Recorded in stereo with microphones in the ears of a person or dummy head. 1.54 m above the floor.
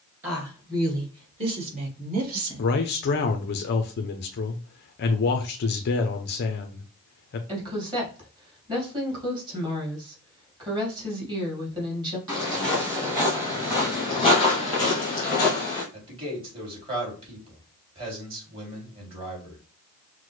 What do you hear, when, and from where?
0.2 s a woman speaking: 15° right (ahead or behind), 2.5 m; by 2.7 s 60° right (ahead or behind), 1.4 m
2.6 s a man speaking: 50° left (ahead or behind), 0.5 m
7.5 s a woman speaking: 25° right (ahead or behind), 2 m
12.3 s footsteps: 20° right (ahead or behind), 2.5 m; by 15.8 s 15° left (ahead or behind), 1.8 m
15.9 s a man speaking: 30° right (ahead or behind), 2.5 m